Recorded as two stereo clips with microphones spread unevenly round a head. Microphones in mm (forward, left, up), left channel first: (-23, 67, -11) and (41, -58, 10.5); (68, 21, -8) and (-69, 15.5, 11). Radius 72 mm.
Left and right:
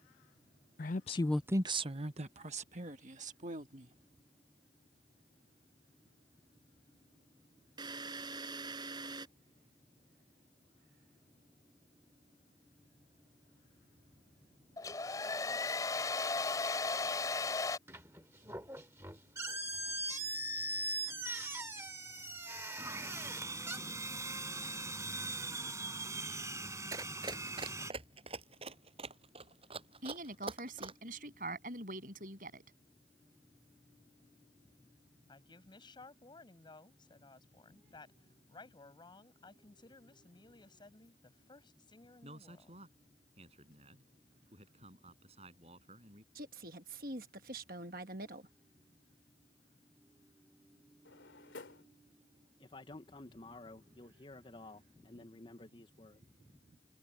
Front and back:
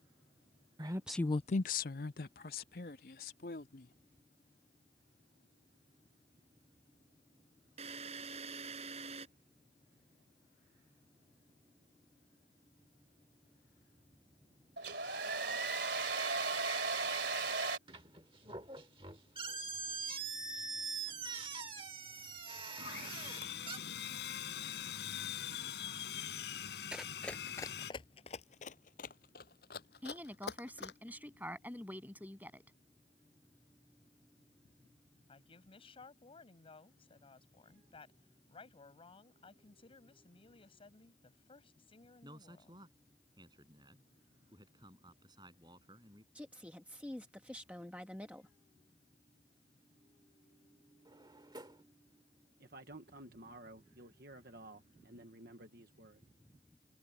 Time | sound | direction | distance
0.8 | a woman speaking | 120° left | ?
7.8 | a drill | 125° right | ?
14.8 | a hair dryer | 170° right | ?
17.9 | a squeak | 130° right | ?
22.8 | sawing | 5° left | ?
26.9 | running footsteps | 105° right | ?
30.0 | a woman speaking | 100° right | ?
35.3 | a woman speaking | 55° left | ?
42.2 | a man speaking | 115° right | ?
46.4 | a woman speaking | 95° right | ?
51.0 | a drawer | 125° left | ?
52.6 | a man speaking | 170° left | ?